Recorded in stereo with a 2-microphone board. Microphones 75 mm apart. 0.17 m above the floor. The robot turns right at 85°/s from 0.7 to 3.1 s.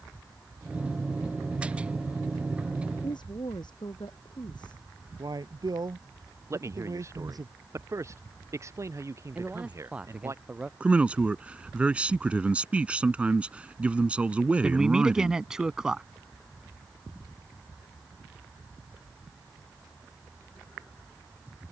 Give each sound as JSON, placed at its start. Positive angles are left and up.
{"t": 3.0, "sound": "a woman speaking", "side_deg": 80}
{"t": 5.2, "sound": "a man speaking", "side_deg": -60}
{"t": 6.5, "sound": "a man speaking", "side_deg": -40}
{"t": 9.3, "sound": "a man speaking", "side_deg": -15}
{"t": 10.8, "sound": "a man speaking", "side_deg": -15}
{"t": 14.6, "sound": "a man speaking", "side_deg": -10}